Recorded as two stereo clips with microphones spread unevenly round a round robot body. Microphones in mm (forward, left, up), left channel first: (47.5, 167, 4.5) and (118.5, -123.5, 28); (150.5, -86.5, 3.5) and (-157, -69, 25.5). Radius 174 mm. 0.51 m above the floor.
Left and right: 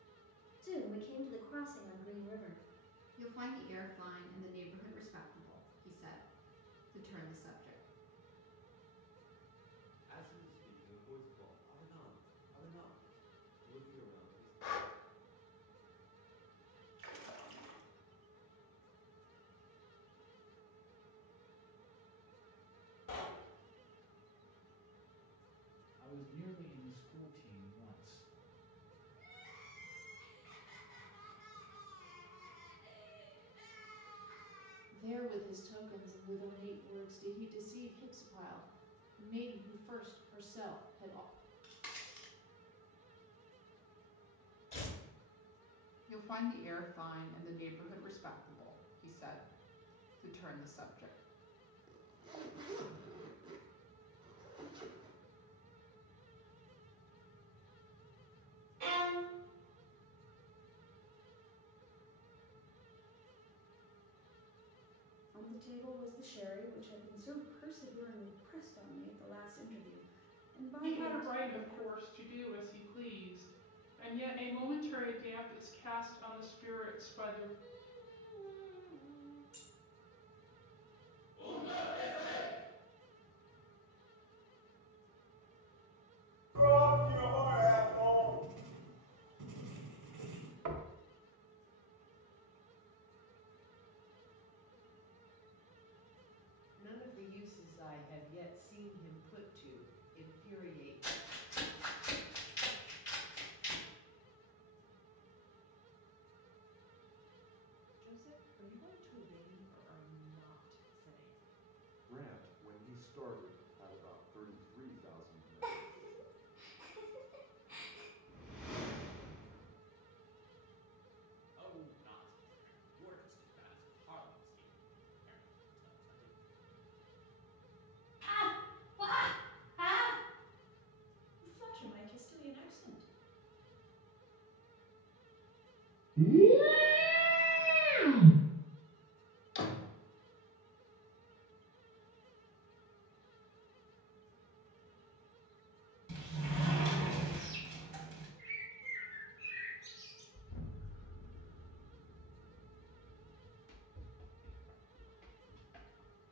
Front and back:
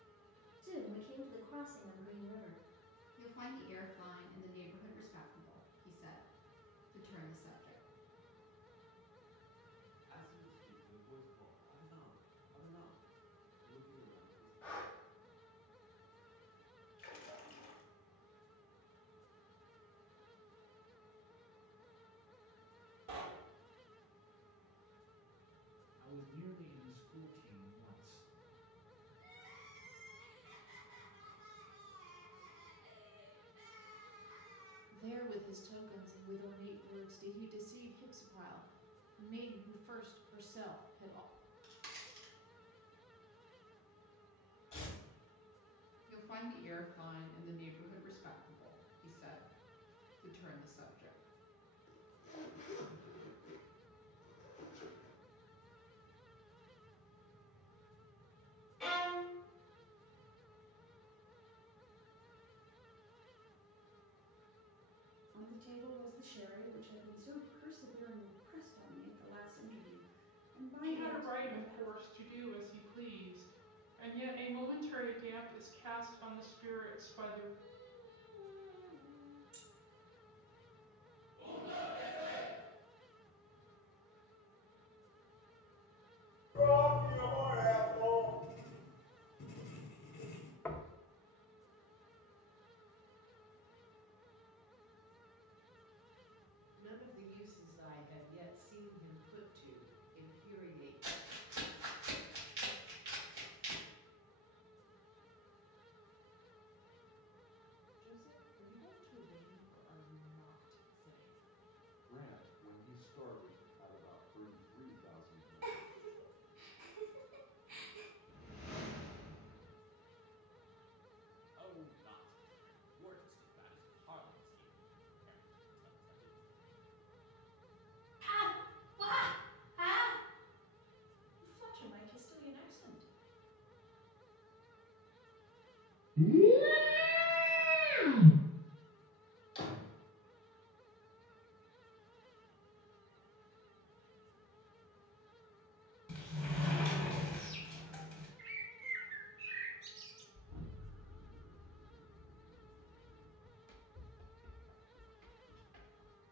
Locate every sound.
0.6 s a woman speaking: 170° left, 1.0 m
3.2 s a woman speaking: 35° right, 1.3 m
10.1 s a man speaking: 110° left, 1.4 m
14.6 s breathing: 85° left, 0.5 m
17.0 s a splash: 60° right, 0.9 m
23.1 s knocking: 135° left, 0.8 m
26.0 s a man speaking: 170° right, 1.1 m
29.2 s crying: 170° left, 1.4 m
34.9 s a woman speaking: 135° right, 0.9 m
41.3 s a crack: 165° right, 1.2 m
44.7 s tearing paper: 50° left, 0.9 m
46.1 s a woman speaking: 35° left, 0.8 m
51.9 s a zipper: 10° right, 0.6 m
58.8 s a violin: 95° right, 0.6 m
65.3 s a woman speaking: 175° right, 0.7 m
70.8 s a woman speaking: 165° left, 1.8 m
77.6 s singing: 170° right, 0.8 m
79.5 s keys jangling: straight behind, 1.2 m
81.4 s a shout: 120° left, 1.0 m
86.5 s a shout: 50° right, 1.3 m
88.4 s writing: 60° right, 1.0 m
90.7 s knocking: 80° right, 0.6 m
96.8 s a woman speaking: straight behind, 1.7 m
101.0 s crumpling: straight behind, 1.9 m
108.0 s a woman speaking: 70° right, 0.8 m
112.1 s a man speaking: straight ahead, 0.6 m
115.6 s a giggle: 160° right, 1.8 m
118.3 s a whoosh: 15° left, 1.3 m
121.6 s a man speaking: 120° right, 0.7 m
128.2 s a scream: 140° right, 2 m
131.4 s a woman speaking: 170° left, 2.0 m
136.2 s a scream: 160° right, 0.8 m
139.6 s a door slam: 65° left, 0.7 m
146.1 s a sliding door: 90° right, 1.2 m
148.4 s a bird: 140° right, 0.5 m
150.3 s an explosion: 145° left, 0.8 m
153.4 s running footsteps: 115° right, 1.3 m; by 156.2 s 175° right, 2.5 m